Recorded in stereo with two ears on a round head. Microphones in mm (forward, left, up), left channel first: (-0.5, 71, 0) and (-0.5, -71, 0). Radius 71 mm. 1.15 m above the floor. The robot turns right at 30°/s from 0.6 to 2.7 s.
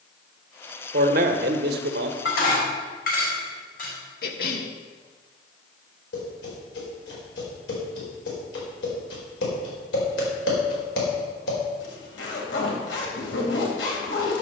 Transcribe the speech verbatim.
For American whiskey malt,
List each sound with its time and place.
0.9 s a man speaking: 125° right, 1.3 m; by 2.1 s 90° right, 1.3 m
2.2 s dishes clattering: 75° left (ahead or behind), 4.5 m; by 4.0 s 60° left (ahead or behind), 4.5 m
4.2 s a cough: 65° left (ahead or behind), 1.6 m
6.1 s tapping: 80° left, 5 m
11.8 s a zipper: 80° left, 3 m